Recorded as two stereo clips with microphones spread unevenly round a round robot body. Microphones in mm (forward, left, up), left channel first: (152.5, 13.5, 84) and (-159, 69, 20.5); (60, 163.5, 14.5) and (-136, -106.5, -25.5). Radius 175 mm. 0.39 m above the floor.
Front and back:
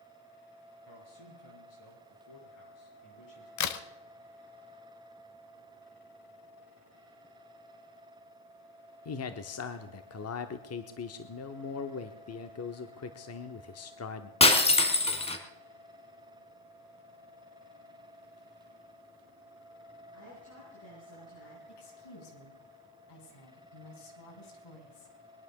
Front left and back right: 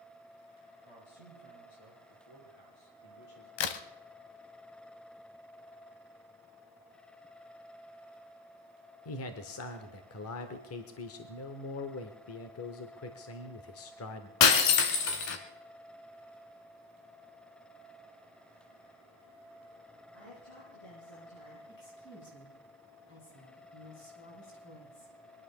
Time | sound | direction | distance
0.8 | a man speaking | 25° left | 8 m
3.6 | a crack | 30° left | 1.1 m
9.1 | a man speaking | 20° left | 1.0 m
14.4 | breaking glass | 65° left | 1.9 m
20.1 | a woman speaking | 35° left | 7.5 m
21.7 | a woman speaking | 10° right | 4.5 m